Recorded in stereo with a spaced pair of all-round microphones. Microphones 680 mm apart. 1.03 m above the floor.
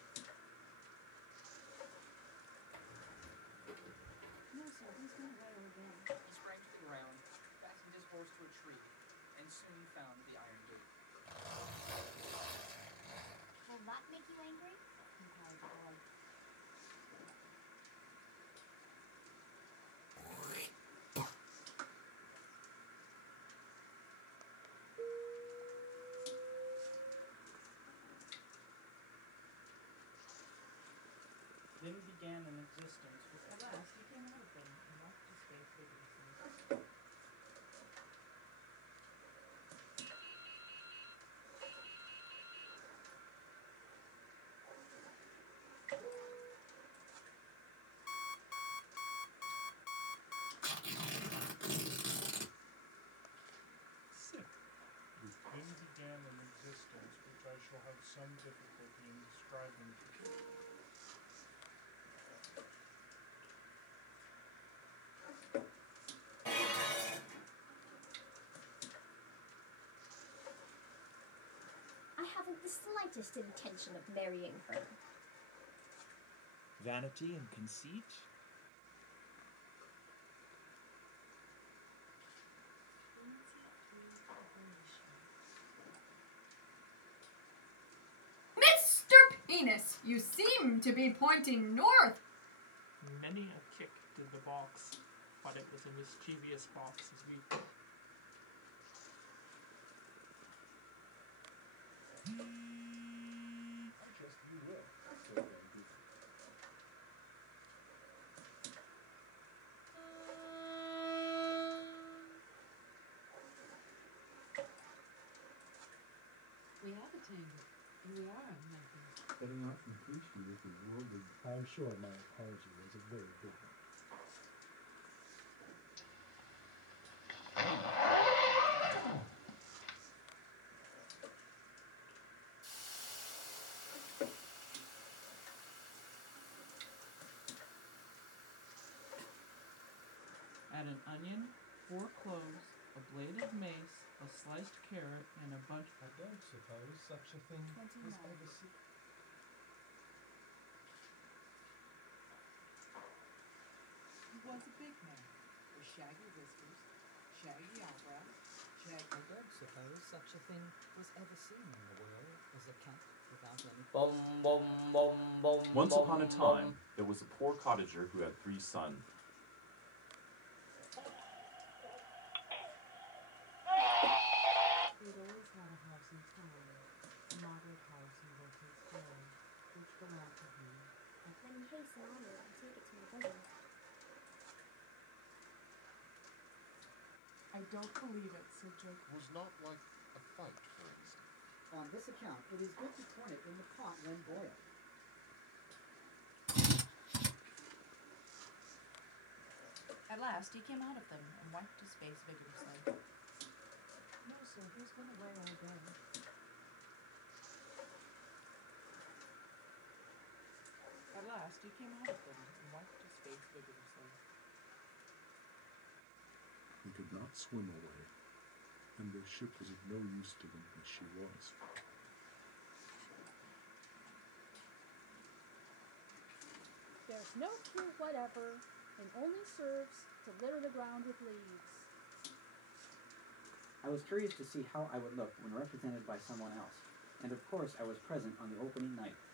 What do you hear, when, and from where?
2.7 s footsteps: 35° left (ahead or behind), 1.2 m; by 4.4 s 30° right (ahead or behind), 1.1 m
4.5 s a woman speaking: centre (ahead or behind), 2.5 m
6.3 s a man speaking: 20° right (ahead or behind), 4.5 m
11.2 s a zipper: 15° right (ahead or behind), 3 m
13.7 s a woman speaking: 40° left (ahead or behind), 1.3 m
20.2 s throat clearing: 10° left (ahead or behind), 1.2 m
25.0 s an alarm: 30° right (ahead or behind), 3.5 m
31.8 s a man speaking: 10° right (ahead or behind), 4.5 m
33.5 s a woman speaking: 15° right (ahead or behind), 2.5 m
40.0 s dripping: 5° right (ahead or behind), 1.3 m
46.0 s a piano: 5° left (ahead or behind), 1.1 m
48.1 s an alarm clock: 65° left (ahead or behind), 1.0 m
50.6 s tearing paper: 15° right (ahead or behind), 2.5 m
54.1 s a man speaking: 55° right (ahead or behind), 0.9 m
55.5 s a man speaking: 45° left (ahead or behind), 1.1 m
60.2 s a piano: 40° right (ahead or behind), 2.5 m
66.5 s dishes clattering: 25° right (ahead or behind), 3.5 m
72.2 s a woman speaking: 5° left (ahead or behind), 2 m
76.8 s a man speaking: 10° left (ahead or behind), 0.5 m
83.2 s a woman speaking: 40° right (ahead or behind), 2.5 m
88.6 s a shout: 30° left (ahead or behind), 0.9 m
93.0 s a woman speaking: 30° left (ahead or behind), 1.1 m
97.5 s a gunshot: 35° left (ahead or behind), 0.9 m
102.2 s a phone buzzing: 40° right (ahead or behind), 1.1 m
104.0 s a man speaking: 60° left (ahead or behind), 1.0 m
109.9 s a violin: 30° right (ahead or behind), 2.5 m
116.8 s a woman speaking: 30° right (ahead or behind), 4 m
119.4 s a man speaking: 30° right (ahead or behind), 1.6 m
121.4 s a man speaking: 25° right (ahead or behind), 3.5 m
126.0 s a zipper: 50° left (ahead or behind), 0.8 m
132.6 s a hiss: 45° left (ahead or behind), 1.4 m
139.2 s a snare drum: 10° right (ahead or behind), 2.5 m
140.7 s a woman speaking: 25° right (ahead or behind), 1.1 m
146.0 s a man speaking: 20° right (ahead or behind), 4.5 m
147.7 s a woman speaking: 40° right (ahead or behind), 1.8 m
154.3 s a woman speaking: 10° right (ahead or behind), 1.5 m
159.1 s a man speaking: 50° right (ahead or behind), 0.7 m
163.9 s singing: 75° left (ahead or behind), 0.7 m
165.7 s a man speaking: 5° right (ahead or behind), 1.9 m
171.0 s a baby crying: 5° right (ahead or behind), 0.6 m
175.0 s a woman speaking: 25° right (ahead or behind), 4 m
181.4 s a woman speaking: 5° right (ahead or behind), 0.9 m
187.5 s a woman speaking: 25° left (ahead or behind), 1.4 m
189.1 s a man speaking: 65° left (ahead or behind), 0.7 m
191.7 s a man speaking: 20° right (ahead or behind), 1.9 m
196.5 s a drill: 35° right (ahead or behind), 3.5 m
200.1 s a woman speaking: 40° left (ahead or behind), 0.9 m
204.2 s a woman speaking: 30° right (ahead or behind), 4 m
211.1 s a woman speaking: 10° right (ahead or behind), 1.2 m
216.8 s a man speaking: 20° right (ahead or behind), 0.8 m
221.8 s a squeak: 10° right (ahead or behind), 3.5 m
227.1 s a woman speaking: 55° right (ahead or behind), 0.5 m
233.8 s a man speaking: centre (ahead or behind), 1.2 m